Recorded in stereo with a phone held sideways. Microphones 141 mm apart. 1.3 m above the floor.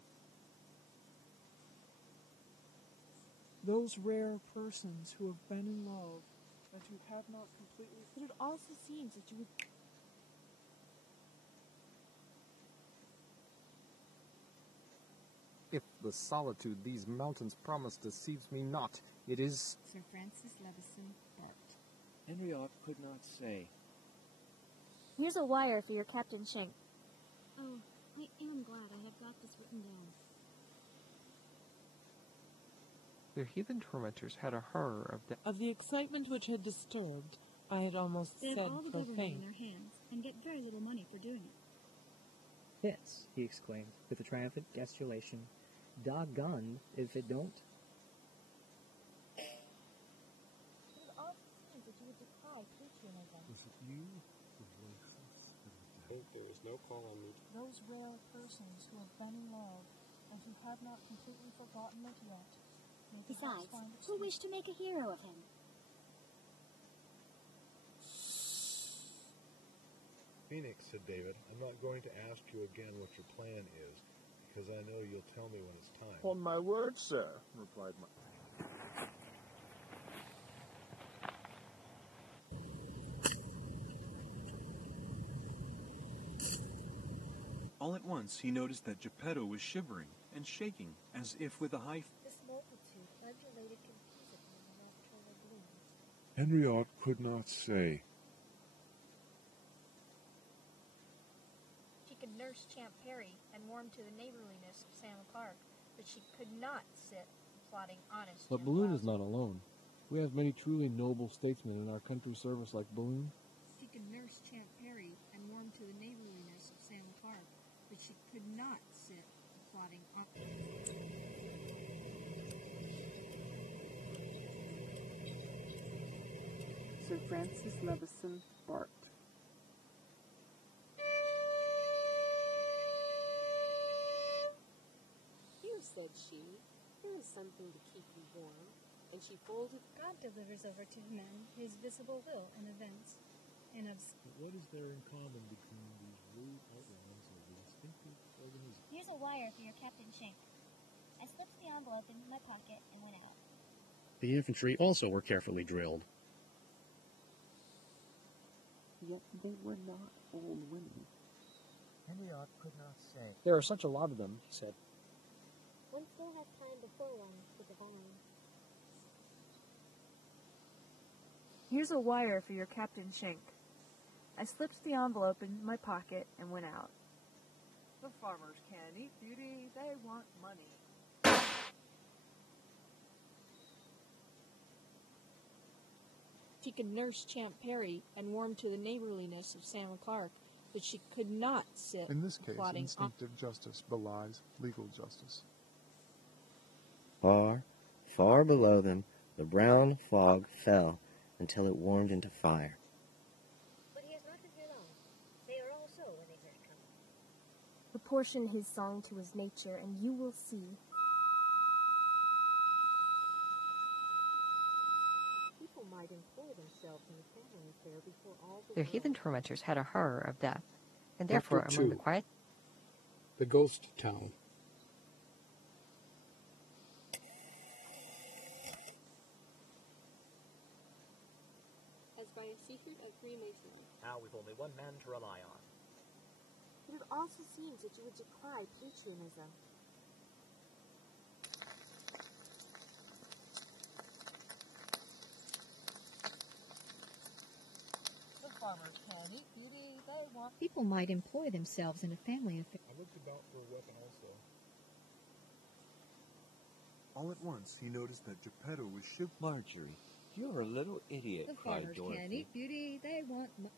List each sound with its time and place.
3.6 s a woman speaking: 45° left (ahead or behind); by 8.1 s 60° left (ahead or behind)
8.2 s a woman speaking: 50° left (ahead or behind)
9.6 s a finger snap: 55° right (ahead or behind)
15.7 s a man speaking: 20° right (ahead or behind)
19.9 s a woman speaking: 70° left (ahead or behind)
22.3 s a man speaking: 60° left (ahead or behind)
25.2 s a woman speaking: 30° right (ahead or behind)
27.6 s a woman speaking: 40° left (ahead or behind)
33.4 s a man speaking: 5° left (ahead or behind)
35.5 s a woman speaking: 40° left (ahead or behind)
38.4 s a woman speaking: 55° left (ahead or behind)
42.8 s a man speaking: 85° right
49.4 s a snare drum: 80° left
51.0 s a woman speaking: 40° right (ahead or behind)
53.5 s a man speaking: 15° right (ahead or behind)
56.1 s a man speaking: 60° left (ahead or behind)
57.5 s a woman speaking: 35° left (ahead or behind)
63.3 s a woman speaking: 35° right (ahead or behind)
68.0 s a hiss: 40° right (ahead or behind)
70.5 s a man speaking: 85° right
76.2 s a man speaking: 30° right (ahead or behind)
78.2 s footsteps: 20° left (ahead or behind); by 82.4 s 5° left (ahead or behind)
82.5 s a splash: 70° right (ahead or behind)
87.8 s a man speaking: 5° left (ahead or behind)
92.2 s a woman speaking: 75° left (ahead or behind)
96.4 s a man speaking: 75° right (ahead or behind)
102.1 s a woman speaking: 5° left (ahead or behind)
108.5 s a man speaking: 45° left (ahead or behind)
113.8 s a woman speaking: 90° left
120.3 s a running tap: 70° right (ahead or behind)
127.0 s a woman speaking: 20° right (ahead or behind)
131.0 s a violin: 50° left (ahead or behind)
135.6 s a woman speaking: 40° right (ahead or behind)
140.0 s a woman speaking: 70° right (ahead or behind)
144.2 s a man speaking: 80° left
148.9 s a woman speaking: 50° left (ahead or behind)
154.2 s a man speaking: 85° left
159.0 s a woman speaking: 40° right (ahead or behind)
162.1 s a man speaking: 25° left (ahead or behind)
163.4 s a man speaking: 40° right (ahead or behind)
165.9 s a woman speaking: 50° right (ahead or behind)
171.7 s a woman speaking: 20° left (ahead or behind)
178.0 s a woman speaking: 15° left (ahead or behind)
181.2 s a gunshot: 5° left (ahead or behind)
186.6 s a woman speaking: 40° right (ahead or behind)
192.1 s a man speaking: 30° right (ahead or behind)
197.2 s a man speaking: 80° left
203.9 s a woman speaking: 80° left
207.9 s a woman speaking: 25° left (ahead or behind)
210.9 s a flute: 35° left (ahead or behind)
215.6 s a woman speaking: 20° right (ahead or behind)
218.8 s a man speaking: centre (ahead or behind)
221.3 s a man speaking: 70° left (ahead or behind)
227.1 s a camera shutter: 60° right (ahead or behind)
232.2 s a woman speaking: 45° left (ahead or behind)
234.0 s a man speaking: 15° left (ahead or behind)
236.9 s a woman speaking: 30° right (ahead or behind)
241.4 s frying: 25° right (ahead or behind)
248.4 s a woman speaking: 35° left (ahead or behind)
250.6 s a woman speaking: 75° left (ahead or behind)
252.9 s a man speaking: 80° right
257.1 s a man speaking: 20° right (ahead or behind)
259.4 s a man speaking: 45° left (ahead or behind)
261.5 s a woman speaking: 75° left (ahead or behind)